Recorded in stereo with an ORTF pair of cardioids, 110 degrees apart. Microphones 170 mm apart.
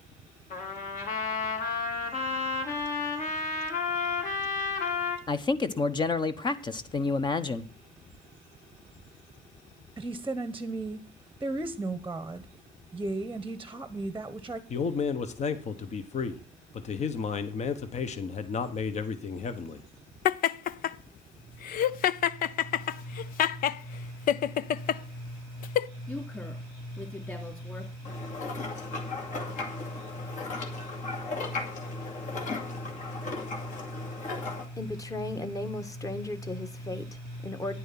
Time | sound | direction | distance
0.5 | a trumpet | 55° left | 3.5 m
5.3 | a man speaking | 30° left | 0.9 m
10.0 | a woman speaking | 10° right | 1.0 m
14.7 | a man speaking | 45° left | 1.3 m
20.2 | laughter | 60° left | 0.6 m
26.1 | a woman speaking | 15° left | 3 m
28.1 | dishes clattering | 55° left | 2.5 m
34.8 | a woman speaking | 20° left | 1.4 m